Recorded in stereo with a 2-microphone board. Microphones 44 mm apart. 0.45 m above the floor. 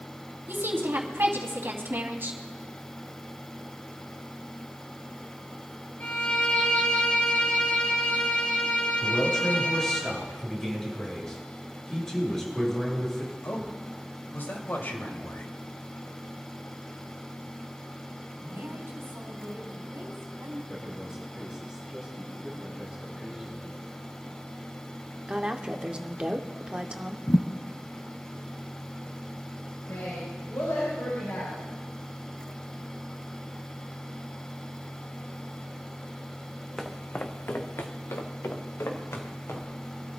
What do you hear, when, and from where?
0.5 s a woman speaking: 60° right (ahead or behind), 3 m
6.0 s a violin: 35° left (ahead or behind), 4 m
9.0 s a man speaking: 10° left (ahead or behind), 7.5 m
13.4 s a man speaking: 55° left (ahead or behind), 2.5 m
18.3 s a woman speaking: 70° right (ahead or behind), 3 m
20.7 s a man speaking: 15° right (ahead or behind), 8 m
25.3 s a woman speaking: 25° right (ahead or behind), 1.0 m
27.3 s a thud: 90° left, 0.9 m
29.9 s a woman speaking: 80° left, 8 m
36.8 s footsteps: 10° left (ahead or behind), 1.5 m; by 39.8 s 80° left, 4 m